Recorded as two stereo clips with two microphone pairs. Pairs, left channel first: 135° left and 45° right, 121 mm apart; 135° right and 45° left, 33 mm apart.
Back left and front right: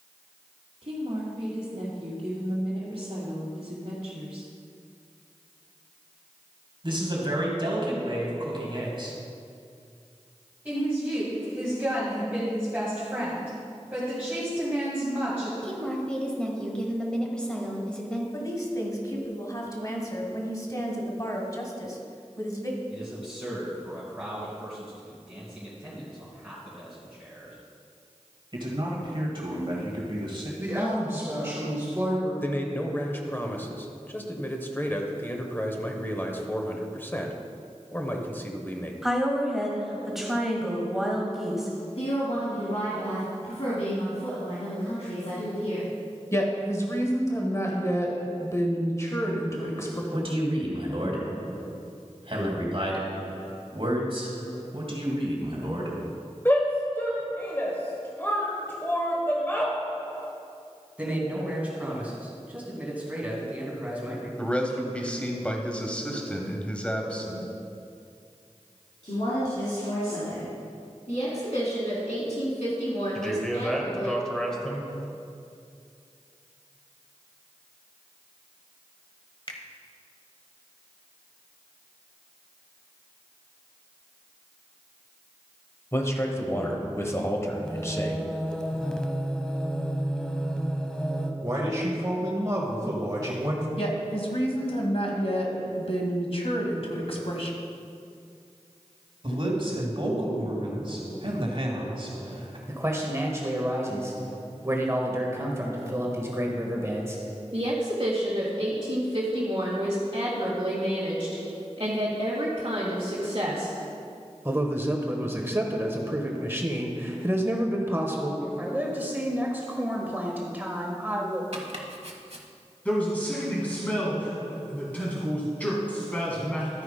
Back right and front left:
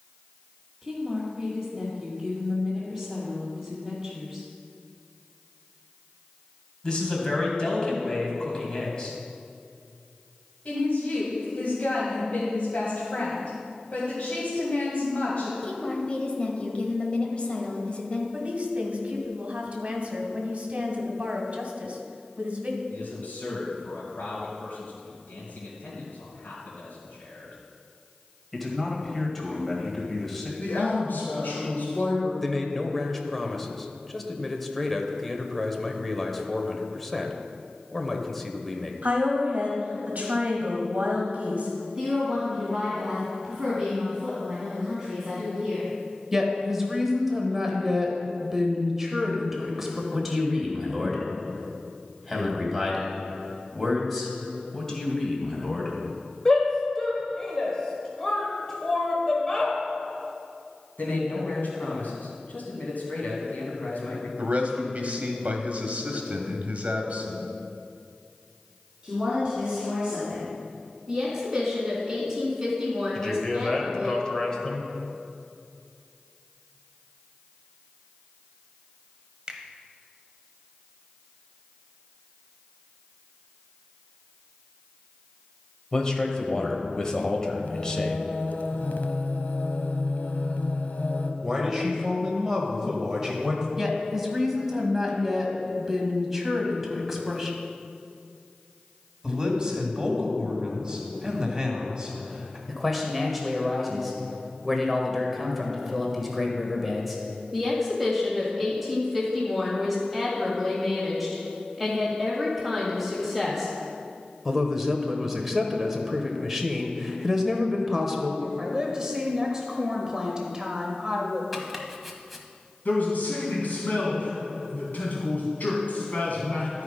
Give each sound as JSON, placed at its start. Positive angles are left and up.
{"t": 0.8, "sound": "a woman speaking", "azimuth_deg": -35, "distance_m": 2.0}
{"t": 6.8, "sound": "a man speaking", "azimuth_deg": -80, "distance_m": 2.5}
{"t": 10.7, "sound": "a woman speaking", "azimuth_deg": -120, "distance_m": 2.0}
{"t": 15.6, "sound": "a woman speaking", "azimuth_deg": -150, "distance_m": 1.2}
{"t": 18.3, "sound": "a woman speaking", "azimuth_deg": 80, "distance_m": 1.7}
{"t": 22.9, "sound": "a man speaking", "azimuth_deg": -130, "distance_m": 2.5}
{"t": 28.5, "sound": "a man speaking", "azimuth_deg": -55, "distance_m": 1.5}
{"t": 30.6, "sound": "a woman speaking", "azimuth_deg": -115, "distance_m": 3.0}
{"t": 32.4, "sound": "a man speaking", "azimuth_deg": 160, "distance_m": 0.9}
{"t": 39.0, "sound": "a woman speaking", "azimuth_deg": 40, "distance_m": 1.5}
{"t": 41.9, "sound": "a woman speaking", "azimuth_deg": 115, "distance_m": 2.5}
{"t": 46.3, "sound": "a woman speaking", "azimuth_deg": 115, "distance_m": 1.0}
{"t": 50.1, "sound": "a man speaking", "azimuth_deg": -50, "distance_m": 2.0}
{"t": 54.7, "sound": "a man speaking", "azimuth_deg": -70, "distance_m": 2.0}
{"t": 56.5, "sound": "a shout", "azimuth_deg": 175, "distance_m": 1.2}
{"t": 61.0, "sound": "a man speaking", "azimuth_deg": -125, "distance_m": 2.5}
{"t": 64.4, "sound": "a man speaking", "azimuth_deg": 55, "distance_m": 1.3}
{"t": 69.0, "sound": "a woman speaking", "azimuth_deg": 120, "distance_m": 3.0}
{"t": 71.1, "sound": "a woman speaking", "azimuth_deg": 125, "distance_m": 3.0}
{"t": 73.2, "sound": "a man speaking", "azimuth_deg": -150, "distance_m": 1.3}
{"t": 79.5, "sound": "a finger snap", "azimuth_deg": 105, "distance_m": 1.0}
{"t": 85.9, "sound": "a man speaking", "azimuth_deg": 180, "distance_m": 1.3}
{"t": 87.6, "sound": "singing", "azimuth_deg": -145, "distance_m": 0.7}
{"t": 91.4, "sound": "a man speaking", "azimuth_deg": -30, "distance_m": 1.2}
{"t": 93.8, "sound": "a woman speaking", "azimuth_deg": 130, "distance_m": 1.7}
{"t": 99.2, "sound": "a man speaking", "azimuth_deg": -20, "distance_m": 2.0}
{"t": 102.7, "sound": "a man speaking", "azimuth_deg": -45, "distance_m": 1.3}
{"t": 107.5, "sound": "a woman speaking", "azimuth_deg": -40, "distance_m": 1.9}
{"t": 114.5, "sound": "a man speaking", "azimuth_deg": -25, "distance_m": 0.9}
{"t": 118.4, "sound": "a woman speaking", "azimuth_deg": 10, "distance_m": 1.4}
{"t": 121.5, "sound": "chopping", "azimuth_deg": -45, "distance_m": 1.1}
{"t": 122.8, "sound": "a man speaking", "azimuth_deg": -150, "distance_m": 2.5}